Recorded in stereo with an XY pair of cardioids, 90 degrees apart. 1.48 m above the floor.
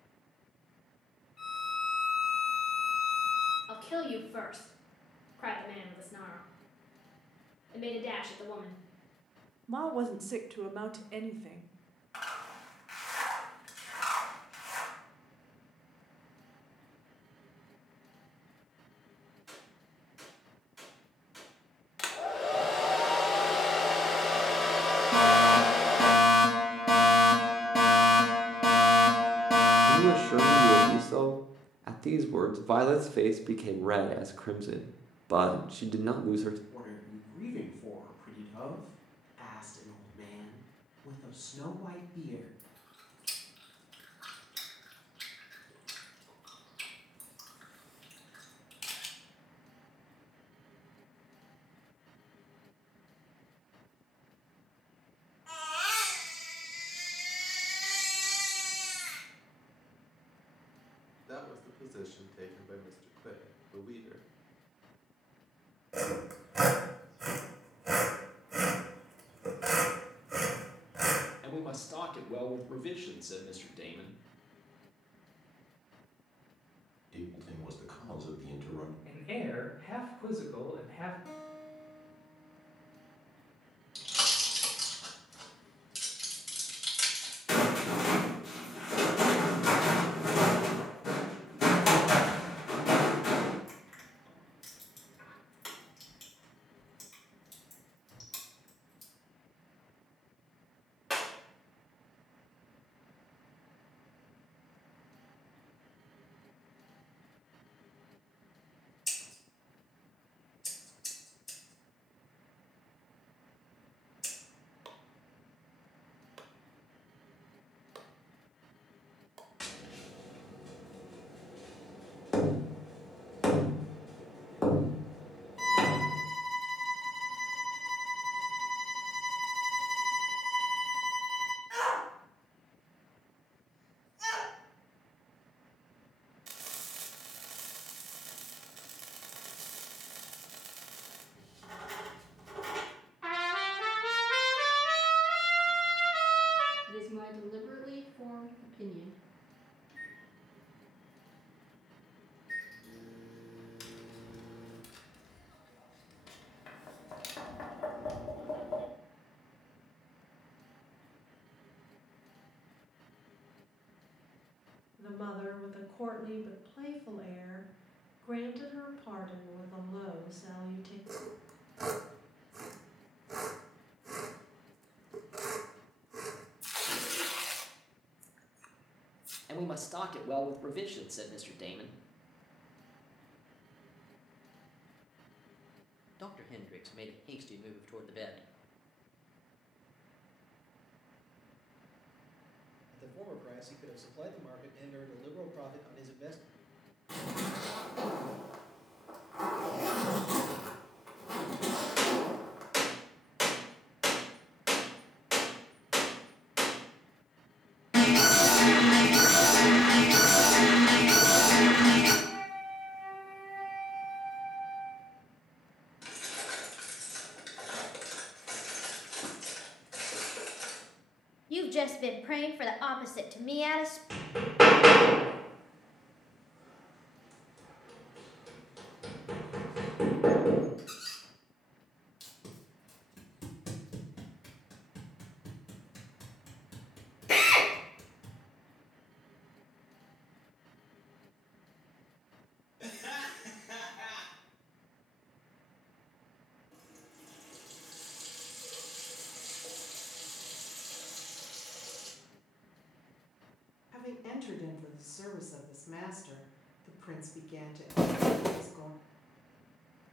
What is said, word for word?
"I'll kill you first," cried the man with a snarl, and made a dash at the woman. Ma wasn't sick to amount to anything. At these words, Violet's face became red as crimson, but she did not lose her. "What are you grieving for, pretty dove?" asked an old man with a snow-white beard. That was the position taken by Mister Clay, the leader. "And we must stock it well with provisions," said Mister Damon. Ableton was the cause of the interruption. An air, half quizzical and half... Deliberately formed opinion The mother, with a courtly but playful air, granted her pardon with a low salutation. "And we must stock it well with provisions," said Mister Damon. Doctor Hendricks made a hasty move toward the bed. At the former price, he could have supplied the market and earned a liberal profit on his investment. "You've just been praying for the opposite to me, Alice." Having entered into the service of this master, the prince began to enter his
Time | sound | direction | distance
1.4 | a violin | 70° left | 1.6 m
3.7 | a woman speaking | 60° left | 1.7 m
9.7 | a woman speaking | 55° right | 0.5 m
12.1 | a zipper | 45° left | 1.7 m
19.5 | a gunshot | 10° right | 2.5 m
22.0 | a hair dryer | 50° left | 0.5 m
25.1 | a fire alarm | 30° left | 2.0 m
29.9 | a man speaking | 65° right | 0.5 m
36.7 | a woman speaking | 65° left | 1.6 m
42.6 | chewing | 10° right | 2.5 m
48.8 | a camera shutter | 35° left | 0.8 m
55.5 | a baby crying | 40° left | 2.0 m
61.3 | a man speaking | 5° left | 1.4 m
65.9 | sawing | 25° right | 1.1 m
71.4 | a man speaking | 40° left | 1.0 m
77.1 | a man speaking | straight ahead | 2.5 m
79.0 | a man speaking | 65° left | 1.5 m
81.2 | a guitar | 30° left | 1.2 m
84.0 | a pop | 15° left | 1.9 m
87.5 | a rattle | 55° left | 1.2 m
93.7 | crushing | 35° left | 2 m
101.1 | breaking glass | 25° left | 1.8 m
109.1 | scissors | 30° left | 1.7 m
114.8 | chopping | 50° right | 0.7 m
119.6 | tapping | 25° left | 1.4 m
125.6 | a violin | straight ahead | 0.6 m
131.7 | a shout | 5° right | 2 m
136.5 | frying | 65° right | 0.7 m
141.3 | writing | 20° right | 1.3 m
143.2 | a trumpet | 10° right | 2.5 m
146.9 | a woman speaking | 10° right | 2 m
149.9 | a microwave | 55° left | 1.4 m
153.8 | tapping | 65° left | 0.6 m
165.0 | a woman speaking | 40° left | 1.6 m
171.1 | sawing | 35° right | 0.6 m
176.6 | tearing paper | 15° left | 0.5 m
179.5 | a man speaking | 5° left | 0.8 m
186.2 | a man speaking | 40° left | 0.7 m
192.9 | a man speaking | 20° right | 1.1 m
197.1 | a zipper | 5° left | 1.5 m
202.0 | a gunshot | 15° left | 0.8 m
207.9 | an alarm | 45° left | 2.5 m
212.2 | a flute | straight ahead | 0.9 m
216.0 | keys jangling | 35° left | 1.7 m
221.5 | a woman speaking | 65° left | 0.5 m
224.1 | hammering | 5° right | 1.2 m
230.8 | a squeak | 35° left | 1.4 m
232.2 | tape being pulled | 40° left | 1.9 m
237.3 | a drill | 70° left | 1.2 m
242.8 | laughter | 45° left | 1.5 m
246.7 | a running tap | 5° left | 2 m
253.9 | a woman speaking | 65° left | 0.9 m
257.9 | crumpling | 5° left | 0.6 m